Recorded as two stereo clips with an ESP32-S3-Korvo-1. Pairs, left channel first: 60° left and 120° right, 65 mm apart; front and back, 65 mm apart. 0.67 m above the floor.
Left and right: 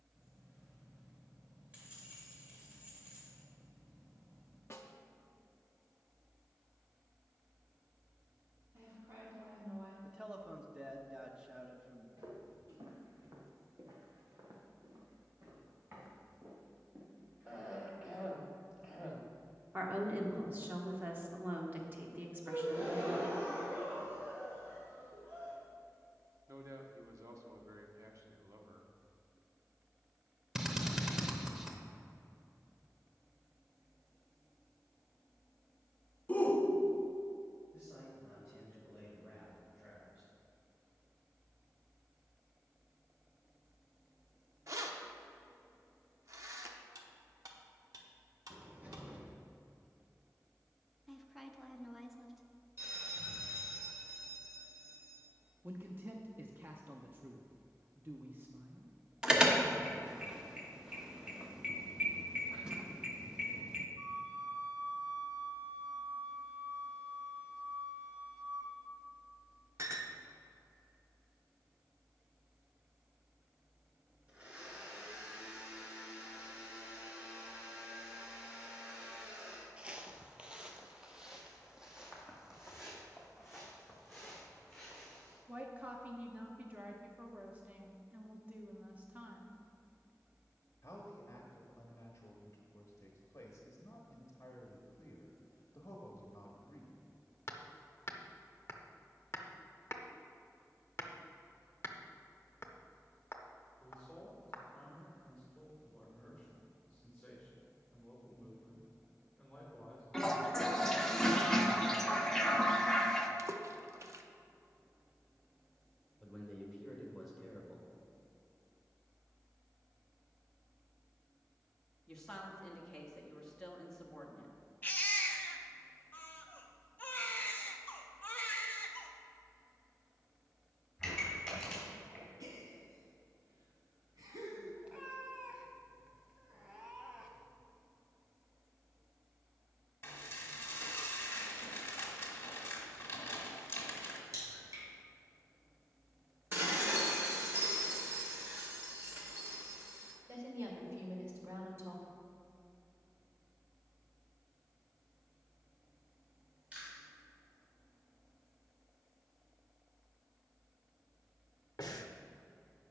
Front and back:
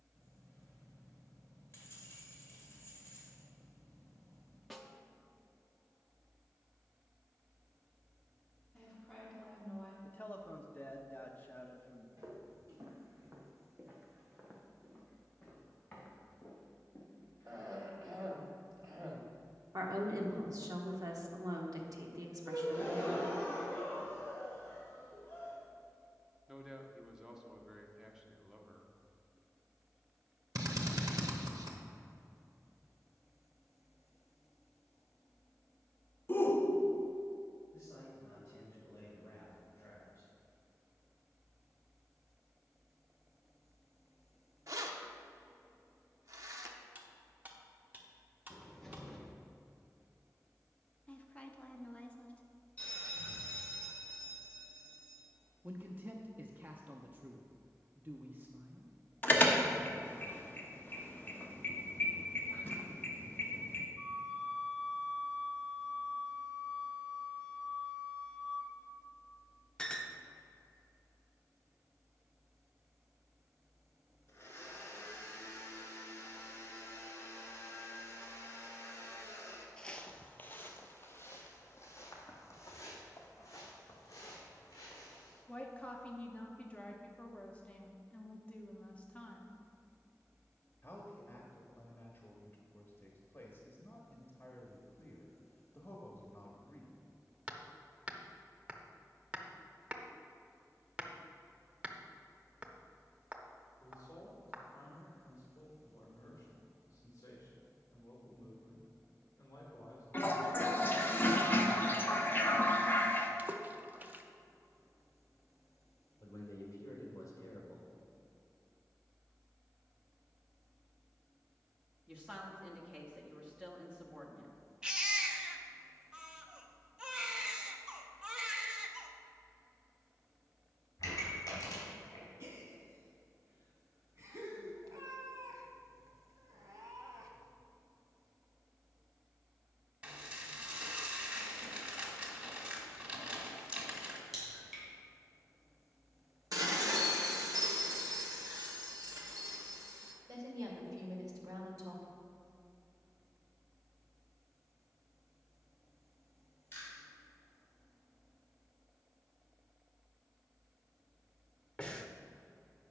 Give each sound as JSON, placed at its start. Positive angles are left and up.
{"t": 0.1, "sound": "keys jangling", "azimuth_deg": -50, "distance_m": 2.0}
{"t": 4.7, "sound": "a snare drum", "azimuth_deg": 90, "distance_m": 0.7}
{"t": 8.7, "sound": "a woman speaking", "azimuth_deg": -80, "distance_m": 1.6}
{"t": 10.0, "sound": "a man speaking", "azimuth_deg": -50, "distance_m": 0.9}
{"t": 12.2, "sound": "footsteps", "azimuth_deg": -150, "distance_m": 2.5}
{"t": 17.5, "sound": "a cough", "azimuth_deg": 160, "distance_m": 1.9}
{"t": 19.7, "sound": "a woman speaking", "azimuth_deg": -175, "distance_m": 1.2}
{"t": 22.4, "sound": "a gasp", "azimuth_deg": -60, "distance_m": 2.0}
{"t": 26.5, "sound": "a man speaking", "azimuth_deg": -100, "distance_m": 0.9}
{"t": 30.6, "sound": "a drill", "azimuth_deg": 155, "distance_m": 0.8}
{"t": 36.3, "sound": "a shout", "azimuth_deg": 15, "distance_m": 0.6}
{"t": 37.7, "sound": "a man speaking", "azimuth_deg": -55, "distance_m": 3.0}
{"t": 44.7, "sound": "keys jangling", "azimuth_deg": -150, "distance_m": 0.8}
{"t": 47.0, "sound": "cutlery clinking", "azimuth_deg": -120, "distance_m": 0.9}
{"t": 48.5, "sound": "a cupboard door", "azimuth_deg": -80, "distance_m": 1.0}
{"t": 51.1, "sound": "a woman speaking", "azimuth_deg": -40, "distance_m": 0.8}
{"t": 52.8, "sound": "a bell", "azimuth_deg": -70, "distance_m": 2.0}
{"t": 55.6, "sound": "a man speaking", "azimuth_deg": -145, "distance_m": 0.6}
{"t": 59.2, "sound": "an alarm", "azimuth_deg": -50, "distance_m": 1.0}
{"t": 64.0, "sound": "a flute", "azimuth_deg": -120, "distance_m": 2.5}
{"t": 69.8, "sound": "a clink", "azimuth_deg": -80, "distance_m": 0.8}
{"t": 74.3, "sound": "a blender", "azimuth_deg": -50, "distance_m": 1.8}
{"t": 79.8, "sound": "footsteps", "azimuth_deg": -70, "distance_m": 0.7}
{"t": 85.5, "sound": "a woman speaking", "azimuth_deg": -65, "distance_m": 0.7}
{"t": 90.8, "sound": "a man speaking", "azimuth_deg": 40, "distance_m": 1.0}
{"t": 97.5, "sound": "hammering", "azimuth_deg": 110, "distance_m": 0.7}
{"t": 103.8, "sound": "a man speaking", "azimuth_deg": -35, "distance_m": 2.5}
{"t": 110.1, "sound": "a toilet flushing", "azimuth_deg": -15, "distance_m": 0.7}
{"t": 113.4, "sound": "a splash", "azimuth_deg": -130, "distance_m": 0.6}
{"t": 116.2, "sound": "a man speaking", "azimuth_deg": -30, "distance_m": 2.0}
{"t": 122.1, "sound": "a woman speaking", "azimuth_deg": 130, "distance_m": 1.1}
{"t": 124.8, "sound": "a baby crying", "azimuth_deg": 110, "distance_m": 0.7}
{"t": 131.0, "sound": "a pop", "azimuth_deg": -25, "distance_m": 3.0}
{"t": 132.4, "sound": "a gasp", "azimuth_deg": -135, "distance_m": 1.7}
{"t": 134.8, "sound": "a cat meowing", "azimuth_deg": 170, "distance_m": 1.1}
{"t": 140.0, "sound": "dishes clattering", "azimuth_deg": 110, "distance_m": 1.6}
{"t": 144.3, "sound": "a crack", "azimuth_deg": -95, "distance_m": 3.0}
{"t": 146.5, "sound": "dishes clattering", "azimuth_deg": -170, "distance_m": 1.5}
{"t": 150.3, "sound": "a woman speaking", "azimuth_deg": -165, "distance_m": 2.0}
{"t": 156.7, "sound": "chewing", "azimuth_deg": -50, "distance_m": 3.0}
{"t": 161.8, "sound": "breathing", "azimuth_deg": 75, "distance_m": 0.8}